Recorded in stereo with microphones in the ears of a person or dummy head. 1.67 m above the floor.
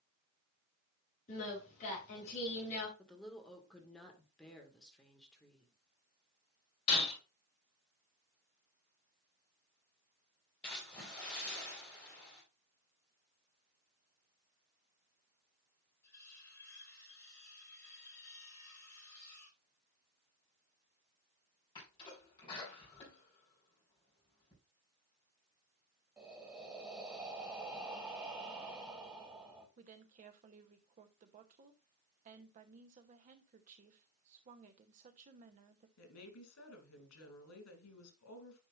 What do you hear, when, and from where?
1.3 s singing: 40° left (ahead or behind), 6 m
3.0 s a woman speaking: 5° left (ahead or behind), 1.8 m
6.9 s breaking glass: 30° left (ahead or behind), 7 m
10.6 s a splash: 5° left (ahead or behind), 3.5 m
16.0 s cutlery clinking: 15° left (ahead or behind), 4.5 m
21.8 s a sneeze: 30° left (ahead or behind), 5 m
26.2 s breathing: 15° right (ahead or behind), 1.2 m
29.8 s a woman speaking: 40° right (ahead or behind), 0.8 m
36.0 s a woman speaking: 85° left, 2.5 m